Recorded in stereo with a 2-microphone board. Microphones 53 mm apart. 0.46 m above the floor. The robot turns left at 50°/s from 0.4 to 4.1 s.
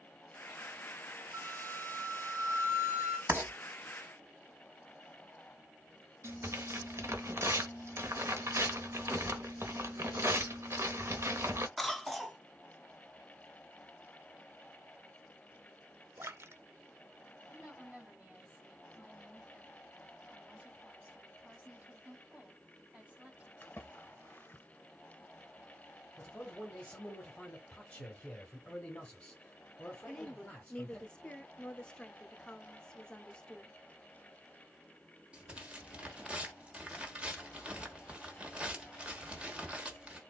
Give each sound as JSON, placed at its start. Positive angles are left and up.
{"t": 1.3, "sound": "a flute", "azimuth_deg": -65, "distance_m": 1.3}
{"t": 3.3, "sound": "writing", "side_deg": -50, "distance_m": 0.8}
{"t": 6.2, "sound": "tearing paper", "side_deg": -55, "distance_m": 0.9}
{"t": 11.8, "sound": "a cough", "side_deg": 0, "distance_m": 0.8}
{"t": 16.2, "sound": "a splash", "side_deg": -55, "distance_m": 0.6}
{"t": 17.5, "sound": "a woman speaking", "side_deg": -25, "distance_m": 2.5}
{"t": 23.6, "sound": "a splash", "side_deg": 35, "distance_m": 0.7}
{"t": 26.2, "sound": "a man speaking", "side_deg": 20, "distance_m": 1.1}
{"t": 30.1, "sound": "a woman speaking", "side_deg": 15, "distance_m": 0.8}
{"t": 35.3, "sound": "tearing paper", "side_deg": -25, "distance_m": 1.1}